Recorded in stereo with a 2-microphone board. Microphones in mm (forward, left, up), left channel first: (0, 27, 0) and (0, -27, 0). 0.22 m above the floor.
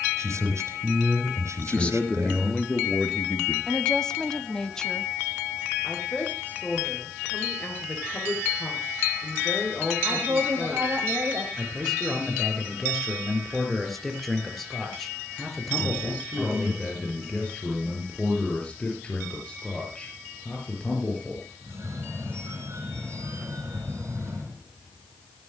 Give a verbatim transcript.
She searched here and she, she searched said that there. The only reward he could give. An adjustment of nature. I first saw her coming out of a covered cart in very old. I told her that I got married. I placed her on the bed in the guest room and poured her a stiff drink of scotch. Half a tumbleful. I placed her on the bed in the guest room and poured her a stiff drink of scotch. Half a tumbleful.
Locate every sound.
0.2 s a man speaking: 65° right (ahead or behind), 4 m
1.7 s a man speaking: 20° left (ahead or behind), 3 m
3.7 s a woman speaking: 10° left (ahead or behind), 1.0 m
5.8 s a woman speaking: 35° left (ahead or behind), 5 m
10.0 s a woman speaking: 50° right (ahead or behind), 4 m
11.6 s a man speaking: centre (ahead or behind), 4.5 m
15.8 s a man speaking: 20° left (ahead or behind), 4.5 m
21.6 s a phone ringing: 55° right (ahead or behind), 9 m